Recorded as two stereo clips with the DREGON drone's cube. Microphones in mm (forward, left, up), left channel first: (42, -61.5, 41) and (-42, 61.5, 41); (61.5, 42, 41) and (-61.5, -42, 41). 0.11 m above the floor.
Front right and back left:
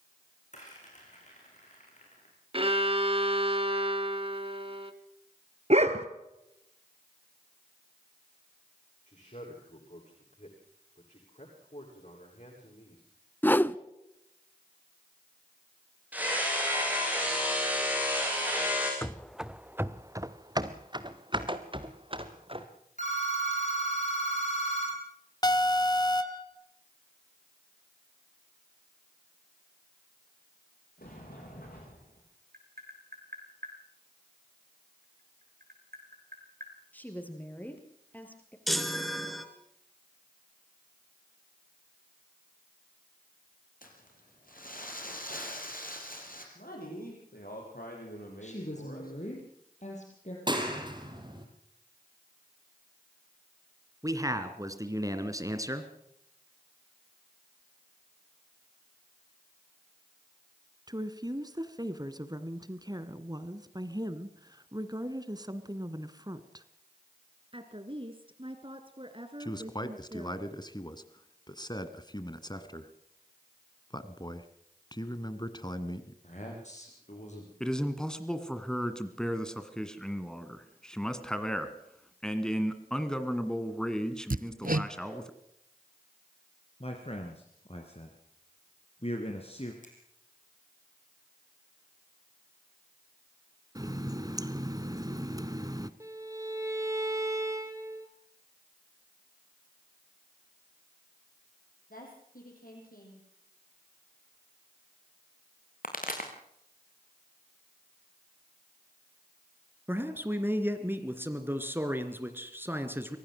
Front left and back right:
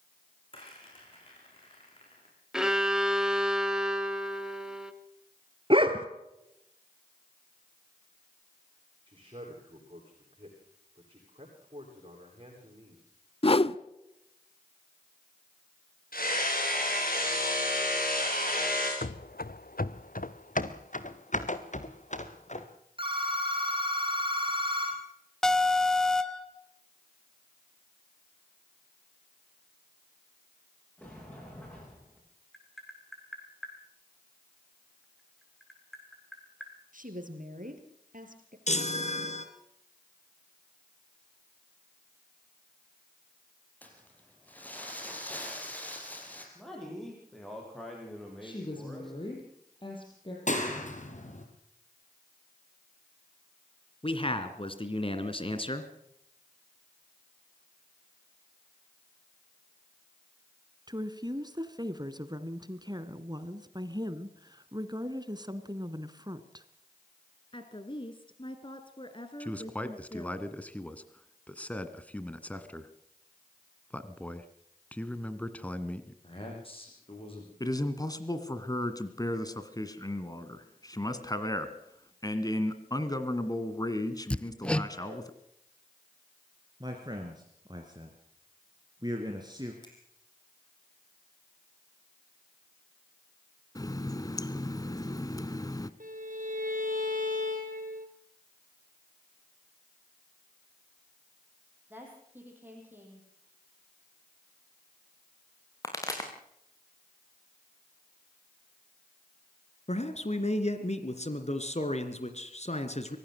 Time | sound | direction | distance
0.5 | a rattle | 15° right | 7 m
2.5 | a violin | 130° left | 1.4 m
5.7 | a dog barking | 165° left | 1.4 m
9.1 | a man speaking | 95° right | 9.5 m
13.4 | a whoosh | 15° left | 0.5 m
16.1 | hammering | 45° left | 6.5 m
19.0 | running footsteps | 20° left | 0.7 m
23.0 | a phone ringing | 90° right | 3 m
25.4 | an alarm | 50° right | 1.2 m
31.0 | a sliding door | 45° right | 10 m
32.5 | tapping | 125° left | 5 m
36.9 | a woman speaking | 135° right | 4 m
38.7 | a chime | 35° left | 2.5 m
43.8 | crumpling | 45° right | 4 m
46.5 | a man speaking | 55° right | 7.5 m
48.4 | a woman speaking | 20° right | 5 m
50.5 | a clap | 65° left | 3.5 m
54.0 | a man speaking | 65° left | 2 m
60.9 | a woman speaking | 170° left | 1.4 m
67.5 | a woman speaking | 80° left | 1.7 m
69.4 | a man speaking | 35° right | 1.5 m
76.2 | a man speaking | 15° right | 8.5 m
77.6 | a man speaking | 25° left | 1.8 m
84.3 | hammering | 115° left | 0.7 m
86.8 | a man speaking | 90° right | 2.5 m
89.8 | a finger snap | 25° right | 5 m
93.8 | a running tap | 80° left | 0.9 m
96.0 | a violin | 165° right | 2.5 m
101.9 | a woman speaking | 70° right | 7.5 m
105.8 | a pop | 35° right | 4 m
109.9 | a man speaking | 55° left | 2.5 m